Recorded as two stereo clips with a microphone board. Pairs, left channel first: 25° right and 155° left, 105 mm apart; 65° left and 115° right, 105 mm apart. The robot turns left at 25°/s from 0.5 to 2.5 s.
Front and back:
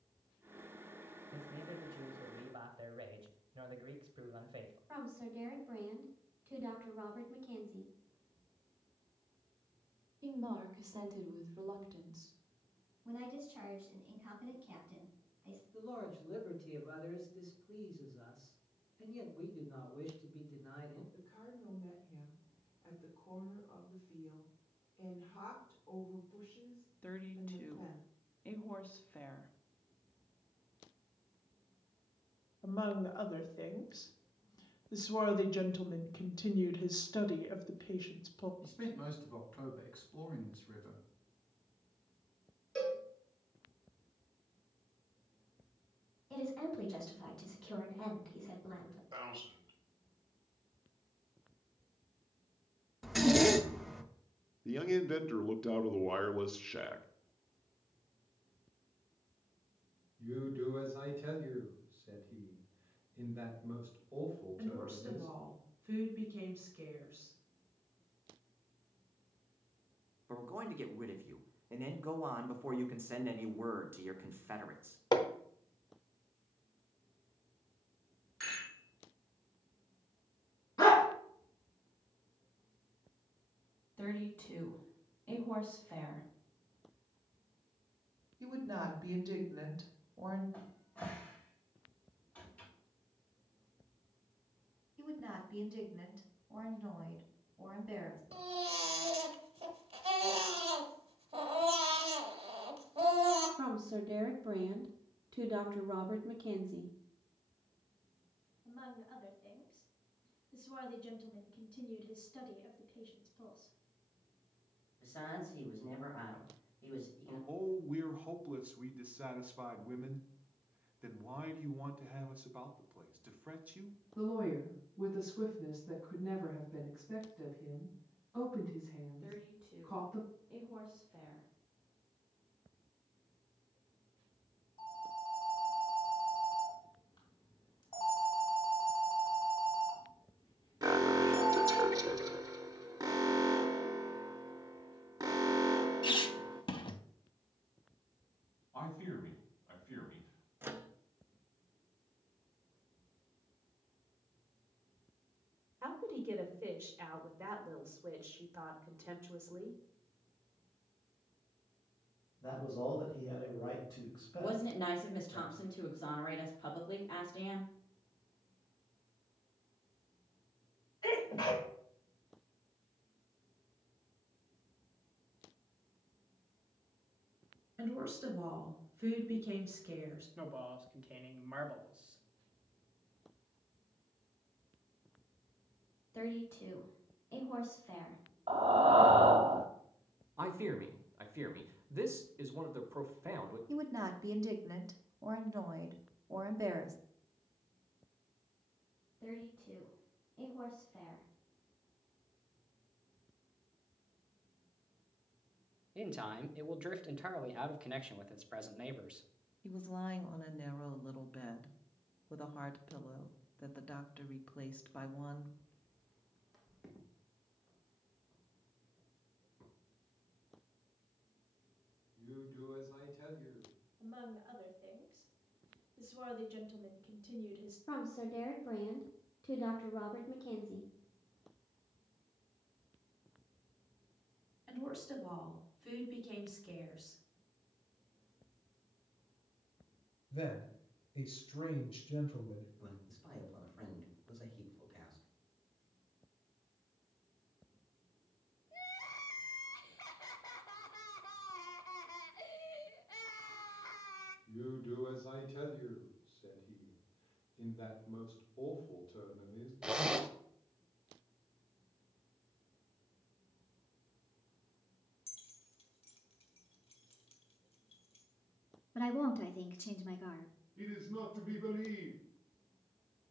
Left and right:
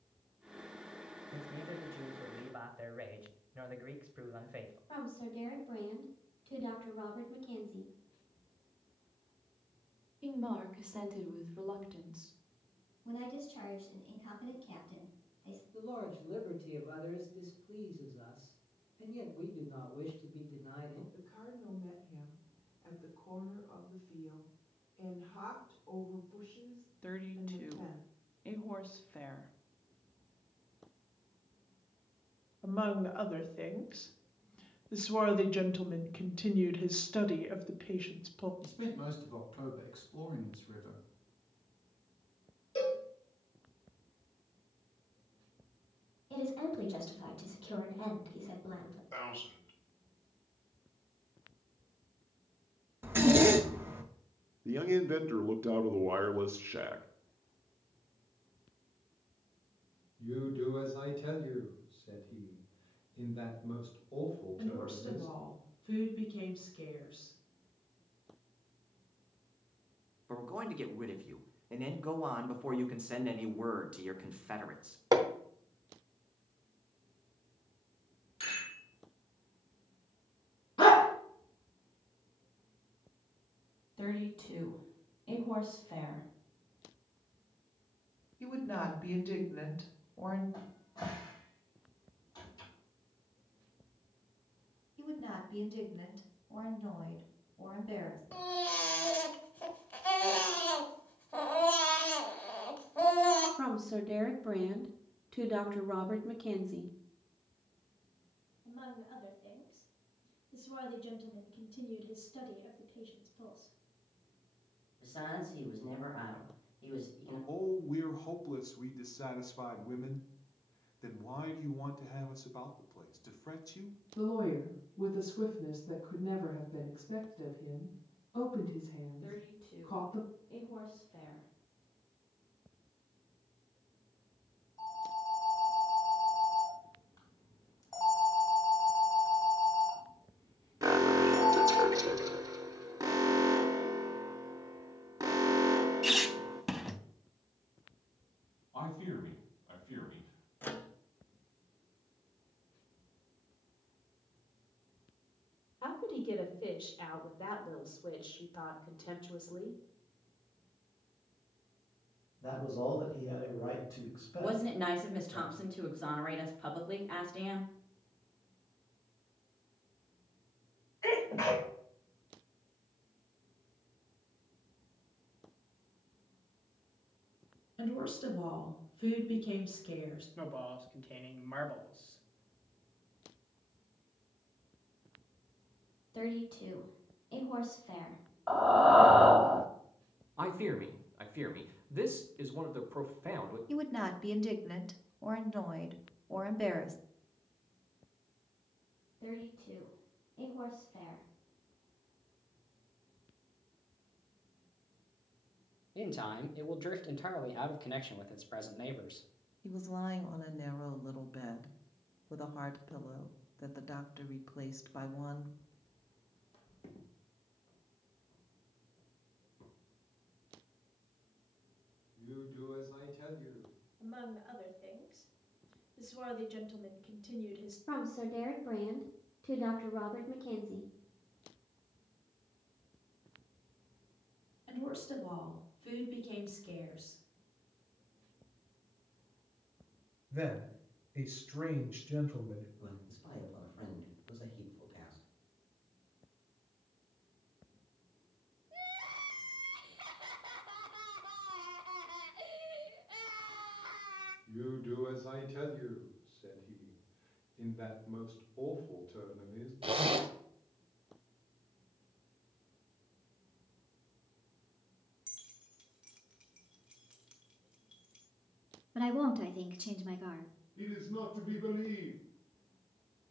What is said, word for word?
Since neither the Jews would leave off their rage, nor the Greeks prove unfaithful. From Sir Derek Brand to Doctor Robert Mackenzie. King Mark assented with reluctance. When I discharged an incompetent captain, I... The large liberty of others displeases us, and yet we do not wish to be denied it. The cardinal met him at the corner of the field and hopped over bushes. thirty-two. A horse fair. Among other things, the swarthy gentleman continued his study of the patient's pulse. We spent most of October exploring this river. It is amply justified to secure an end, he said blandly. Thousand. The young inventor looked out of the wireless shack. You do as I tell you, said he, in that most awful tone. And worst of all, food became scarce. But we're going to get rid of you, and then go on before you can send any word to your confederates. thirty-two. A horse fair. He would not be indignant or in He would not be indignant or annoyed or embarrassed. From Sir Derek Brand to Doctor Robert Mackenzie. Among other things, the swarthy gentleman continued his study of the patient's pulse. Besides, he was never idle. He was... Oh, we're hopeless, we dissatisfied women. Then why do you want to have us about the place? To fret you? The lawyer, with a swiftness that could never have been expected of him, opened his hands, thirty-two. Caught the... A horse fair. I fear me, I fear me. How could he get a fish out with that little switch, she thought contemptuously. That was all that he had a right to expect. Wasn't it nice of Miss Thompson to exonerate us publicly? Asked Anne. And worst of all, food became scarce. Snowballs containing marbles. thirty-two. A horse fair. I fear me, I fear me. This is one of the profound... He would not be indignant, or annoyed, or embarrassed. thirty-two. A horse fair. In time, it will drift entirely out of connection with its present neighbors. He was lying on a narrow little bed, with a hard pillow that the doctor replaced by one. You do as I tell you. Among other things, the swarthy gentleman continued his... From Sir Derek Brand to Doctor Robert Mackenzie. And worst of all, food became scarce. Then, a strange gentleman... When to spy upon a friend was a hateful task. You do as I tell you, said he, in that most awful tone of his. But I won't, I think, change my garb. It is not to be believed.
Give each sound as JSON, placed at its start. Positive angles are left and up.
{"t": 1.3, "sound": "a man speaking", "azimuth_deg": -155, "distance_m": 1.4}
{"t": 4.9, "sound": "a woman speaking", "azimuth_deg": 85, "distance_m": 3.0}
{"t": 10.2, "sound": "a woman speaking", "azimuth_deg": 175, "distance_m": 1.4}
{"t": 13.1, "sound": "a woman speaking", "azimuth_deg": 80, "distance_m": 4.0}
{"t": 15.7, "sound": "a man speaking", "azimuth_deg": 65, "distance_m": 4.5}
{"t": 21.1, "sound": "a woman speaking", "azimuth_deg": 35, "distance_m": 1.9}
{"t": 27.0, "sound": "a woman speaking", "azimuth_deg": 20, "distance_m": 0.7}
{"t": 32.6, "sound": "a woman speaking", "azimuth_deg": -5, "distance_m": 1.0}
{"t": 38.6, "sound": "a man speaking", "azimuth_deg": 50, "distance_m": 4.0}
{"t": 42.8, "sound": "a cowbell", "azimuth_deg": 60, "distance_m": 3.0}
{"t": 46.3, "sound": "a woman speaking", "azimuth_deg": 60, "distance_m": 4.5}
{"t": 49.1, "sound": "a man speaking", "azimuth_deg": 120, "distance_m": 1.7}
{"t": 53.0, "sound": "a zipper", "azimuth_deg": -110, "distance_m": 0.7}
{"t": 54.6, "sound": "a man speaking", "azimuth_deg": -100, "distance_m": 0.6}
{"t": 60.2, "sound": "a man speaking", "azimuth_deg": 90, "distance_m": 3.5}
{"t": 64.6, "sound": "a woman speaking", "azimuth_deg": 95, "distance_m": 3.0}
{"t": 70.3, "sound": "a man speaking", "azimuth_deg": -170, "distance_m": 0.9}
{"t": 75.1, "sound": "hammering", "azimuth_deg": -65, "distance_m": 0.7}
{"t": 78.4, "sound": "a rattle", "azimuth_deg": 65, "distance_m": 5.0}
{"t": 80.8, "sound": "a dog barking", "azimuth_deg": 30, "distance_m": 3.5}
{"t": 84.0, "sound": "a woman speaking", "azimuth_deg": 50, "distance_m": 3.5}
{"t": 88.4, "sound": "a woman speaking", "azimuth_deg": 130, "distance_m": 1.7}
{"t": 90.5, "sound": "a cupboard door", "azimuth_deg": 45, "distance_m": 1.7}
{"t": 95.0, "sound": "a woman speaking", "azimuth_deg": 80, "distance_m": 3.5}
{"t": 98.3, "sound": "a baby crying", "azimuth_deg": 140, "distance_m": 1.2}
{"t": 103.6, "sound": "a woman speaking", "azimuth_deg": 160, "distance_m": 0.9}
{"t": 108.7, "sound": "a woman speaking", "azimuth_deg": 55, "distance_m": 4.0}
{"t": 115.0, "sound": "a man speaking", "azimuth_deg": 40, "distance_m": 3.5}
{"t": 117.5, "sound": "a man speaking", "azimuth_deg": 90, "distance_m": 1.0}
{"t": 124.2, "sound": "a woman speaking", "azimuth_deg": 70, "distance_m": 5.0}
{"t": 129.2, "sound": "a woman speaking", "azimuth_deg": 80, "distance_m": 1.7}
{"t": 134.8, "sound": "a phone ringing", "azimuth_deg": 15, "distance_m": 3.0}
{"t": 140.8, "sound": "an alarm", "azimuth_deg": -155, "distance_m": 0.7}
{"t": 146.0, "sound": "a squeak", "azimuth_deg": -25, "distance_m": 0.5}
{"t": 148.7, "sound": "a man speaking", "azimuth_deg": 45, "distance_m": 4.0}
{"t": 150.6, "sound": "a microwave", "azimuth_deg": 115, "distance_m": 0.5}
{"t": 155.8, "sound": "a woman speaking", "azimuth_deg": 95, "distance_m": 1.9}
{"t": 162.4, "sound": "a man speaking", "azimuth_deg": 35, "distance_m": 3.0}
{"t": 164.4, "sound": "a woman speaking", "azimuth_deg": -5, "distance_m": 1.4}
{"t": 171.0, "sound": "a sneeze", "azimuth_deg": 15, "distance_m": 3.0}
{"t": 177.8, "sound": "a woman speaking", "azimuth_deg": 95, "distance_m": 3.0}
{"t": 180.4, "sound": "a man speaking", "azimuth_deg": 105, "distance_m": 1.2}
{"t": 186.1, "sound": "a woman speaking", "azimuth_deg": 40, "distance_m": 2.5}
{"t": 188.5, "sound": "breathing", "azimuth_deg": 160, "distance_m": 0.9}
{"t": 190.4, "sound": "a man speaking", "azimuth_deg": -160, "distance_m": 1.0}
{"t": 193.7, "sound": "a woman speaking", "azimuth_deg": 155, "distance_m": 0.8}
{"t": 199.2, "sound": "a woman speaking", "azimuth_deg": 45, "distance_m": 2.5}
{"t": 205.9, "sound": "a man speaking", "azimuth_deg": 80, "distance_m": 0.9}
{"t": 209.6, "sound": "a woman speaking", "azimuth_deg": 40, "distance_m": 0.7}
{"t": 215.6, "sound": "footsteps", "azimuth_deg": 25, "distance_m": 0.6}
{"t": 222.2, "sound": "a man speaking", "azimuth_deg": 40, "distance_m": 3.5}
{"t": 224.0, "sound": "a woman speaking", "azimuth_deg": 160, "distance_m": 1.3}
{"t": 227.9, "sound": "a woman speaking", "azimuth_deg": 20, "distance_m": 1.0}
{"t": 234.7, "sound": "a woman speaking", "azimuth_deg": 70, "distance_m": 3.5}
{"t": 240.3, "sound": "a man speaking", "azimuth_deg": -40, "distance_m": 2.0}
{"t": 242.8, "sound": "a man speaking", "azimuth_deg": 65, "distance_m": 3.5}
{"t": 248.7, "sound": "crying", "azimuth_deg": -75, "distance_m": 0.7}
{"t": 254.5, "sound": "a man speaking", "azimuth_deg": 0, "distance_m": 1.9}
{"t": 259.8, "sound": "a zipper", "azimuth_deg": -120, "distance_m": 0.7}
{"t": 265.3, "sound": "keys jangling", "azimuth_deg": -30, "distance_m": 1.1}
{"t": 268.9, "sound": "a woman speaking", "azimuth_deg": -50, "distance_m": 0.7}
{"t": 270.8, "sound": "a man speaking", "azimuth_deg": 80, "distance_m": 4.5}